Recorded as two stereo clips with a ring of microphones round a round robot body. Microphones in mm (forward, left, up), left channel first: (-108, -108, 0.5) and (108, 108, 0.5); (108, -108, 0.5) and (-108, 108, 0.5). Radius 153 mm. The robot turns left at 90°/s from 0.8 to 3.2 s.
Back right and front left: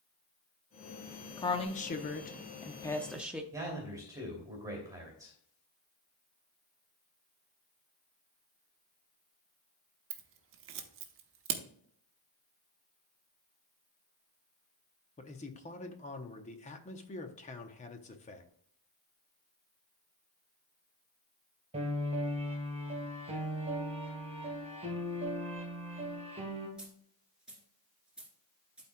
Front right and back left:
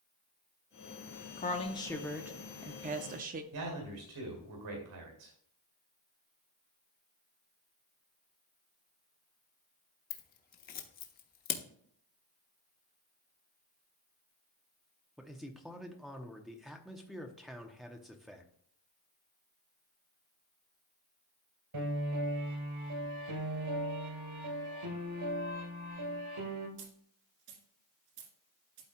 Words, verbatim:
Carling shivered and passed a shake. The islanders, too, were great pirates. But as he plodded onward, the atmosphere of town had its effect.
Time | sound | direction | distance
1.4 | a woman speaking | 70° right | 0.7 m
3.5 | a man speaking | 125° left | 2.5 m
10.1 | scissors | 10° left | 0.9 m
15.2 | a man speaking | 135° right | 0.8 m
21.7 | a piano | 115° left | 2.0 m
26.8 | a dropped coin | 130° left | 1.9 m